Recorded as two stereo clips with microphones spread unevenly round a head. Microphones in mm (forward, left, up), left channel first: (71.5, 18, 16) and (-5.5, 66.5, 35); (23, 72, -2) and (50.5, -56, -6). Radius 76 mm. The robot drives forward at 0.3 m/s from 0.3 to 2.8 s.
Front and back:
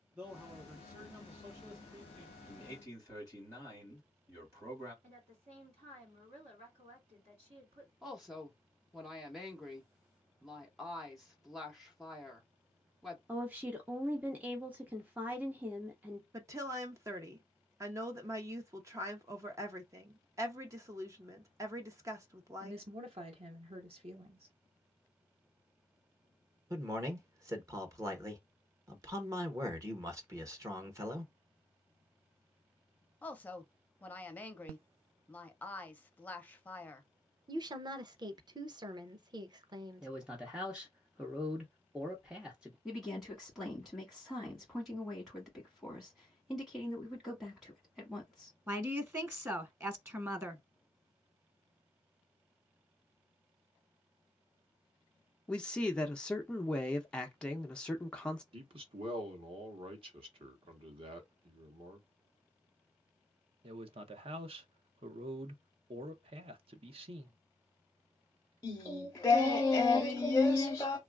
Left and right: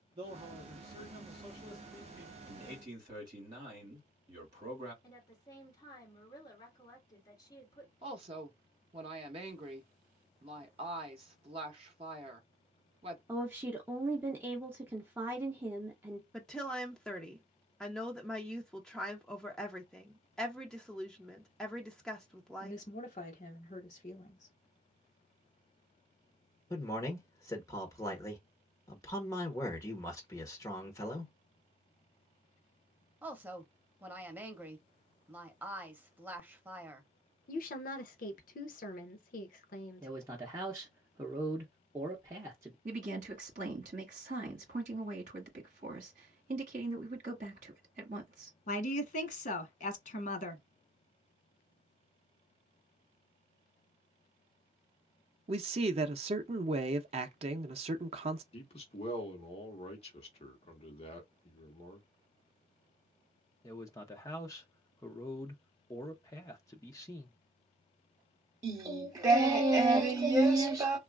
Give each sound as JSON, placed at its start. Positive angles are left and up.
{"t": 0.1, "sound": "a man speaking", "azimuth_deg": -130, "distance_m": 1.2}
{"t": 2.5, "sound": "a man speaking", "azimuth_deg": -140, "distance_m": 1.8}
{"t": 5.0, "sound": "a woman speaking", "azimuth_deg": 170, "distance_m": 2.5}
{"t": 8.0, "sound": "a woman speaking", "azimuth_deg": -115, "distance_m": 0.8}
{"t": 13.3, "sound": "a woman speaking", "azimuth_deg": -135, "distance_m": 0.7}
{"t": 16.3, "sound": "a woman speaking", "azimuth_deg": -170, "distance_m": 0.6}
{"t": 22.6, "sound": "a woman speaking", "azimuth_deg": 145, "distance_m": 1.1}
{"t": 26.7, "sound": "a man speaking", "azimuth_deg": 135, "distance_m": 0.9}
{"t": 33.2, "sound": "a woman speaking", "azimuth_deg": -20, "distance_m": 0.7}
{"t": 37.5, "sound": "a woman speaking", "azimuth_deg": 105, "distance_m": 0.6}
{"t": 40.0, "sound": "a man speaking", "azimuth_deg": -120, "distance_m": 0.7}
{"t": 42.9, "sound": "a woman speaking", "azimuth_deg": -120, "distance_m": 1.3}
{"t": 48.7, "sound": "a woman speaking", "azimuth_deg": 85, "distance_m": 1.0}
{"t": 55.5, "sound": "a man speaking", "azimuth_deg": -95, "distance_m": 0.5}
{"t": 58.5, "sound": "a man speaking", "azimuth_deg": 145, "distance_m": 1.0}
{"t": 63.6, "sound": "a man speaking", "azimuth_deg": 170, "distance_m": 0.5}
{"t": 68.6, "sound": "singing", "azimuth_deg": -95, "distance_m": 0.7}